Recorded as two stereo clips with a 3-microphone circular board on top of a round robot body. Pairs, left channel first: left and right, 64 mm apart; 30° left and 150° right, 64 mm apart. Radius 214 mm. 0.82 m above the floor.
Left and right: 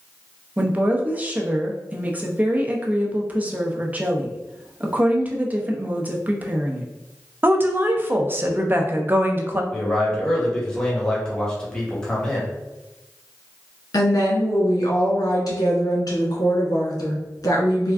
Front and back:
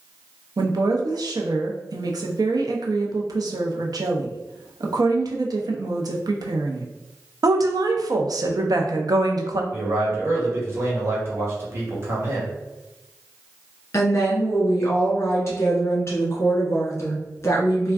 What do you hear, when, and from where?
0.6 s a woman speaking: 155° right, 0.8 m
7.4 s a woman speaking: 145° right, 0.8 m
9.7 s a man speaking: 170° left, 1.5 m
13.9 s a woman speaking: 80° left, 1.5 m